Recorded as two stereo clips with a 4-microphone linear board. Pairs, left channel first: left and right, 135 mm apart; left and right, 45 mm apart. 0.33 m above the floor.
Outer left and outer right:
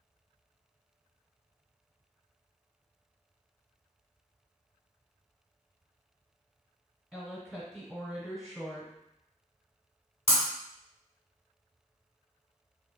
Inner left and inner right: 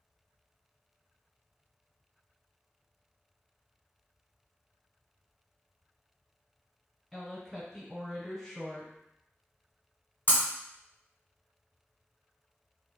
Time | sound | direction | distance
7.1 | a woman speaking | centre (ahead or behind) | 1.3 m
10.3 | breaking glass | 50° left (ahead or behind) | 1.1 m